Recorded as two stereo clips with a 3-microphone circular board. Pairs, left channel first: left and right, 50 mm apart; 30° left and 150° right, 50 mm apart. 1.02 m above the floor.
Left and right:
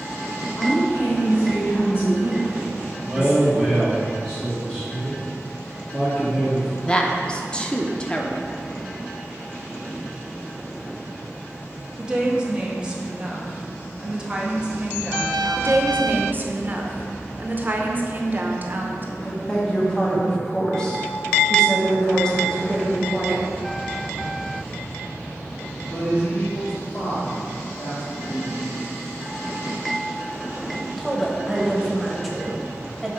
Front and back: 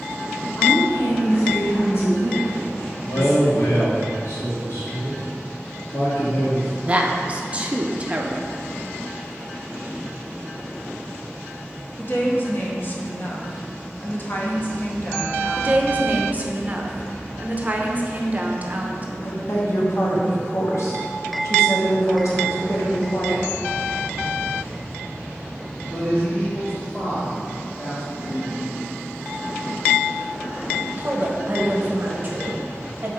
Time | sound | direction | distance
0.6 | a woman speaking | 60° left | 2.5 m
3.0 | a man speaking | 5° right | 1.9 m
6.8 | a woman speaking | 155° left | 0.7 m
12.0 | a woman speaking | 20° right | 1.2 m
15.6 | a woman speaking | 115° right | 0.7 m
19.2 | a woman speaking | 15° left | 1.5 m
25.9 | a man speaking | 80° left | 1.6 m
31.0 | a woman speaking | straight behind | 1.0 m